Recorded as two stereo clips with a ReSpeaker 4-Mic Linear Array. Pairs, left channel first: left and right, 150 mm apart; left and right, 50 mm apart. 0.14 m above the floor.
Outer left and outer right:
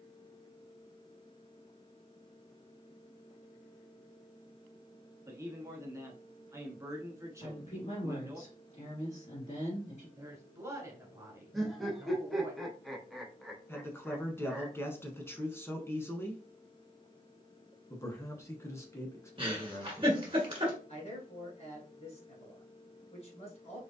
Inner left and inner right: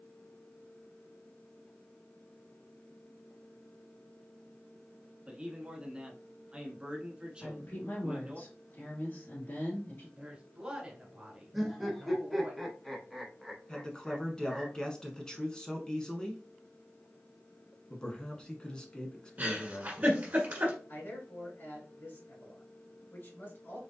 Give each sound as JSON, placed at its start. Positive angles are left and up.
{"t": 5.3, "sound": "a man speaking", "side_deg": -20, "distance_m": 1.1}
{"t": 7.4, "sound": "a woman speaking", "side_deg": 50, "distance_m": 2.5}
{"t": 10.2, "sound": "a woman speaking", "side_deg": -20, "distance_m": 1.5}
{"t": 11.5, "sound": "laughter", "side_deg": 0, "distance_m": 1.0}
{"t": 13.7, "sound": "a man speaking", "side_deg": 15, "distance_m": 1.0}
{"t": 17.9, "sound": "a man speaking", "side_deg": 20, "distance_m": 1.1}
{"t": 19.4, "sound": "a giggle", "side_deg": -35, "distance_m": 1.4}
{"t": 20.9, "sound": "a man speaking", "side_deg": 45, "distance_m": 2.5}